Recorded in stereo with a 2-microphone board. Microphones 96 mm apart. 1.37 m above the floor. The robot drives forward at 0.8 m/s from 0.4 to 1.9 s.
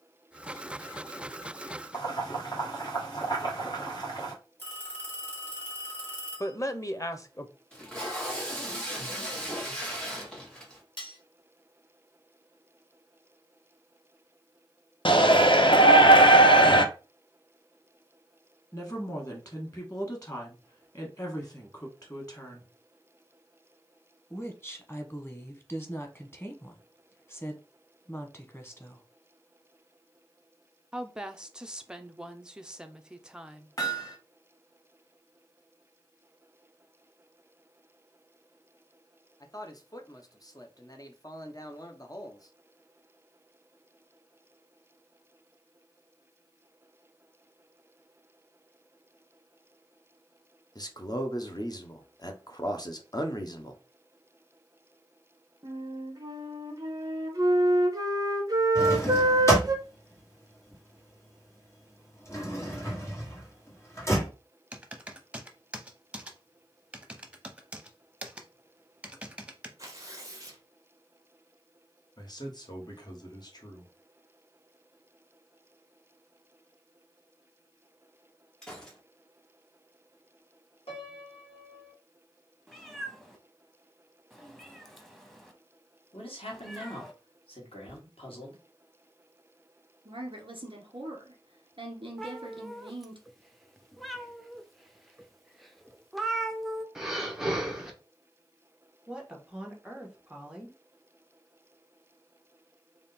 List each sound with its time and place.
1.9 s boiling: 45° left (ahead or behind), 1.4 m
4.6 s a phone ringing: 20° left (ahead or behind), 1.5 m
6.4 s a man speaking: 35° left (ahead or behind), 0.5 m
7.7 s tape being pulled: 10° left (ahead or behind), 1.4 m
11.0 s cutlery clinking: 55° left (ahead or behind), 1.4 m
15.1 s a shout: 60° left (ahead or behind), 0.8 m
18.7 s a woman speaking: 40° left (ahead or behind), 1.3 m
24.3 s a woman speaking: 25° left (ahead or behind), 0.8 m
30.9 s a woman speaking: 10° right (ahead or behind), 0.5 m
33.8 s hammering: 40° left (ahead or behind), 1.1 m
39.4 s a man speaking: 40° left (ahead or behind), 0.7 m
50.8 s a man speaking: 45° left (ahead or behind), 0.8 m
55.6 s a flute: 35° right (ahead or behind), 0.8 m
58.8 s a drawer: 30° left (ahead or behind), 1.4 m
64.7 s typing on a keyboard: 10° right (ahead or behind), 0.6 m
69.8 s tearing paper: 35° right (ahead or behind), 1.0 m
72.2 s a man speaking: 45° left (ahead or behind), 1.2 m
78.6 s a gunshot: 10° left (ahead or behind), 1.3 m
80.9 s a piano: 85° left, 1.7 m
82.7 s a cat meowing: 5° left (ahead or behind), 0.6 m
86.1 s a man speaking: 80° left, 1.6 m
87.9 s a toilet flushing: 10° right (ahead or behind), 1.9 m
90.0 s a woman speaking: 60° right (ahead or behind), 1.4 m
92.2 s a cat meowing: centre (ahead or behind), 0.5 m
97.0 s breathing: 5° right (ahead or behind), 0.8 m
99.1 s a woman speaking: 10° right (ahead or behind), 1.2 m